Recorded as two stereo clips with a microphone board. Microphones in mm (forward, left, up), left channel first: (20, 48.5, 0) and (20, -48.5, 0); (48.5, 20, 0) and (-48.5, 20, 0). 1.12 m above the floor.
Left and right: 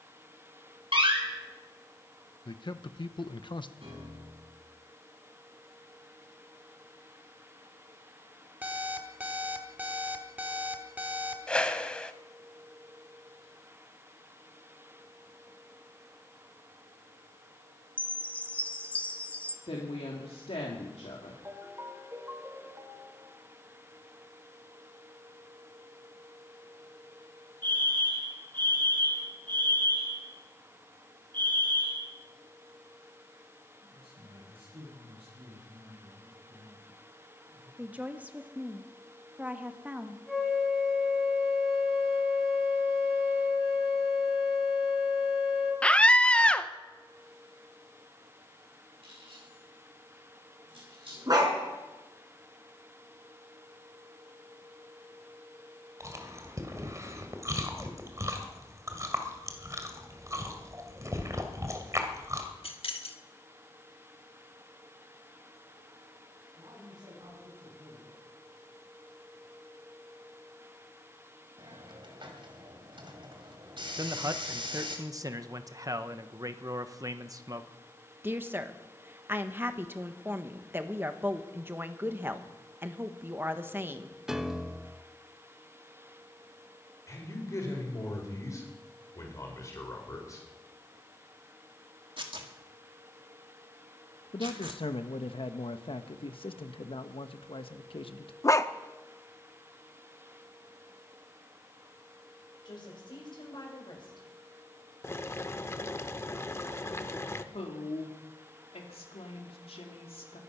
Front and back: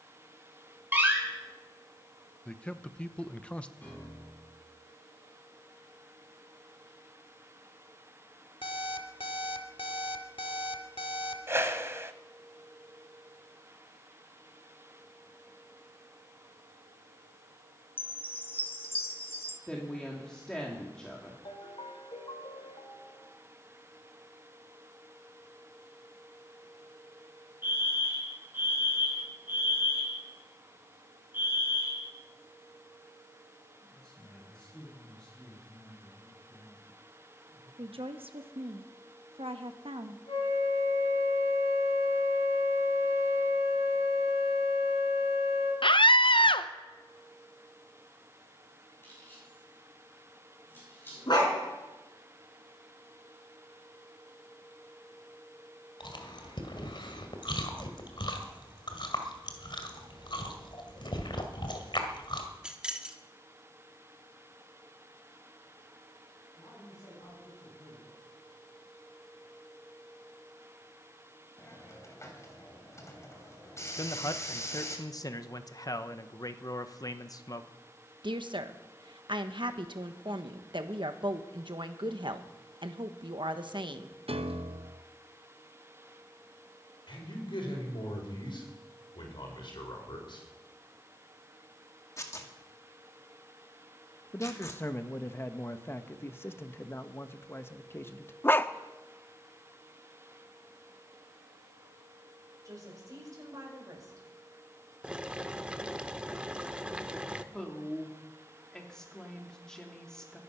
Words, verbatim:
They kept the people in custody. Then we understand each other. Rejoice with me, for I have found. Then the hut and thirteen sinners went to hell in a great roar of flame and smoke. Dear sir, I am happy to inform you that we are both enjoying good health, and hope you are the same. Can you get any more of these? Went on Mister Roberts. The doctor's sermon would have had more effect if the assistant had not once or twice had occasion to... Joseph seized him by the wrist. Fool, exclaimed Jimmy Stuffy.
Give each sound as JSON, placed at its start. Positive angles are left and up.
{"t": 0.9, "sound": "a door slam", "azimuth_deg": -115, "distance_m": 3.0}
{"t": 2.5, "sound": "a man speaking", "azimuth_deg": 75, "distance_m": 0.9}
{"t": 3.8, "sound": "a piano", "azimuth_deg": -75, "distance_m": 6.5}
{"t": 8.6, "sound": "an alarm clock", "azimuth_deg": -20, "distance_m": 1.4}
{"t": 11.5, "sound": "a whoosh", "azimuth_deg": 160, "distance_m": 1.0}
{"t": 18.0, "sound": "a chime", "azimuth_deg": 15, "distance_m": 1.2}
{"t": 19.7, "sound": "a woman speaking", "azimuth_deg": 80, "distance_m": 2.5}
{"t": 21.4, "sound": "a ringtone", "azimuth_deg": -25, "distance_m": 3.0}
{"t": 27.6, "sound": "a fire alarm", "azimuth_deg": -115, "distance_m": 3.0}
{"t": 33.8, "sound": "a man speaking", "azimuth_deg": -85, "distance_m": 9.5}
{"t": 37.8, "sound": "a woman speaking", "azimuth_deg": -165, "distance_m": 1.1}
{"t": 40.3, "sound": "a flute", "azimuth_deg": 0, "distance_m": 4.5}
{"t": 45.8, "sound": "a scream", "azimuth_deg": 10, "distance_m": 0.8}
{"t": 49.0, "sound": "keys jangling", "azimuth_deg": -70, "distance_m": 9.0}
{"t": 51.3, "sound": "a dog barking", "azimuth_deg": -45, "distance_m": 5.5}
{"t": 56.0, "sound": "chewing", "azimuth_deg": -35, "distance_m": 2.0}
{"t": 62.6, "sound": "keys jangling", "azimuth_deg": 100, "distance_m": 1.4}
{"t": 66.6, "sound": "a man speaking", "azimuth_deg": -50, "distance_m": 9.5}
{"t": 71.6, "sound": "a hiss", "azimuth_deg": -60, "distance_m": 2.5}
{"t": 74.0, "sound": "a man speaking", "azimuth_deg": -45, "distance_m": 1.0}
{"t": 78.2, "sound": "a woman speaking", "azimuth_deg": -155, "distance_m": 1.2}
{"t": 84.3, "sound": "a piano", "azimuth_deg": -175, "distance_m": 0.7}
{"t": 87.1, "sound": "a man speaking", "azimuth_deg": 35, "distance_m": 4.5}
{"t": 92.2, "sound": "tearing paper", "azimuth_deg": -60, "distance_m": 1.9}
{"t": 94.3, "sound": "a man speaking", "azimuth_deg": 65, "distance_m": 1.0}
{"t": 98.4, "sound": "a dog barking", "azimuth_deg": 55, "distance_m": 0.7}
{"t": 102.7, "sound": "a woman speaking", "azimuth_deg": 125, "distance_m": 6.0}
{"t": 105.0, "sound": "boiling", "azimuth_deg": 115, "distance_m": 0.8}
{"t": 107.5, "sound": "a woman speaking", "azimuth_deg": 80, "distance_m": 2.5}